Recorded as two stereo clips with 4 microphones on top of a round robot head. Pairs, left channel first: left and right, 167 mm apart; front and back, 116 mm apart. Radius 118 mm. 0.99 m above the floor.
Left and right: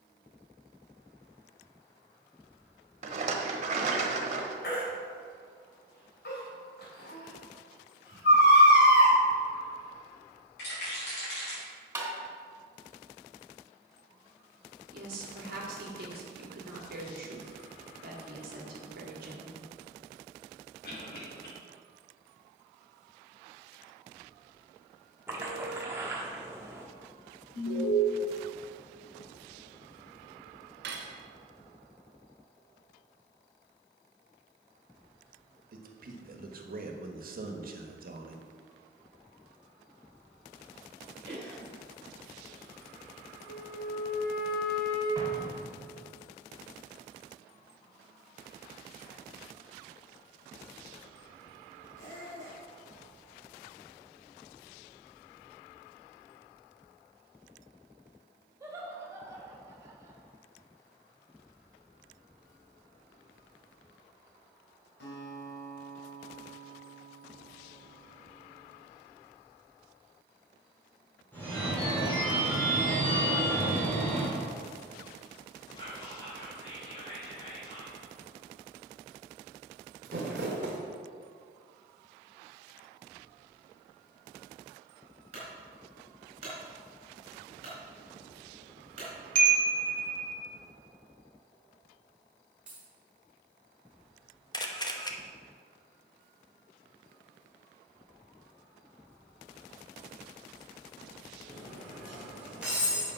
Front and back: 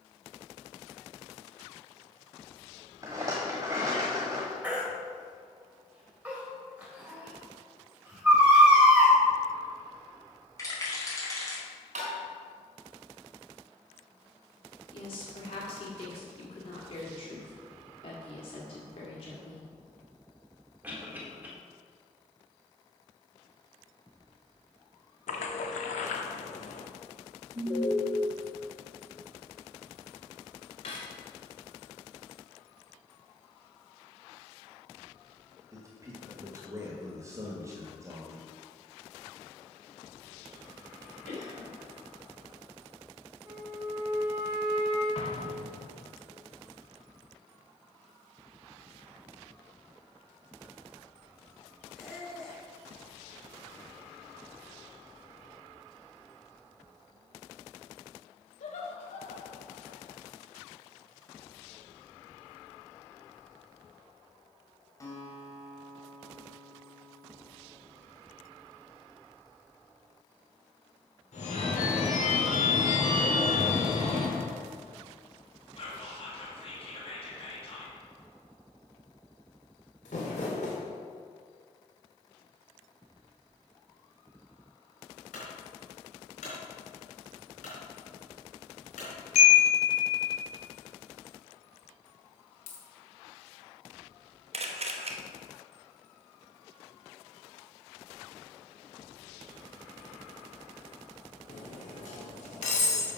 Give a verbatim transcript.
Yes, perhaps he thinks you could not bear the truth, Becky assented very gently. It's a peak that looks red when the sun shines on it.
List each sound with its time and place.
3.0 s a rattle: 115° right, 0.9 m
4.6 s a baby crying: 100° left, 4 m
10.6 s a rattle: 55° left, 4 m
11.9 s tapping: 165° right, 3 m
14.9 s a woman speaking: 55° right, 1.9 m
20.8 s a cough: 105° left, 3.5 m
25.3 s a splash: 10° right, 0.7 m
27.5 s an alarm: 85° left, 4 m
30.8 s cutlery clinking: 60° right, 0.9 m
35.7 s a man speaking: 115° right, 1.5 m
41.3 s a cough: 25° right, 4 m
43.5 s a flute: 115° left, 4 m
45.1 s an explosion: 15° right, 0.9 m
51.9 s a squeak: 85° left, 4 m
58.6 s laughter: 15° right, 1.9 m
65.0 s a guitar: 60° left, 2.5 m
71.3 s a phone ringing: 10° left, 2.5 m
75.8 s whispering: 25° left, 2.5 m
80.0 s crumpling: 45° right, 1.5 m
85.3 s a clunk: 30° right, 4.5 m
89.3 s a chime: 40° right, 1.4 m
92.7 s a dropped coin: 5° right, 1.2 m
94.5 s a camera shutter: 155° left, 1.1 m
101.5 s cutlery clinking: 5° right, 1.8 m